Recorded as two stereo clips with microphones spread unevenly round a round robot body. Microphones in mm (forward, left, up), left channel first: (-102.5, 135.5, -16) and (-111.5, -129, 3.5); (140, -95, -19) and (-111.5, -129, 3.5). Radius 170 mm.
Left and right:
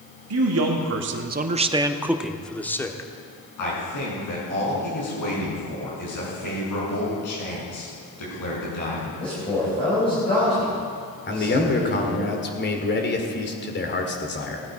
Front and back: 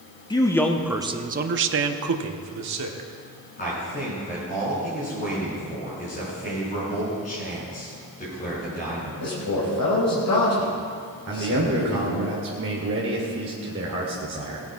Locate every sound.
0.3 s a man speaking: 60° right, 0.9 m; by 3.1 s 165° left, 1.5 m
3.6 s a man speaking: 75° left, 5.5 m
9.2 s a man speaking: 15° left, 3.5 m
11.3 s a man speaking: 135° left, 1.9 m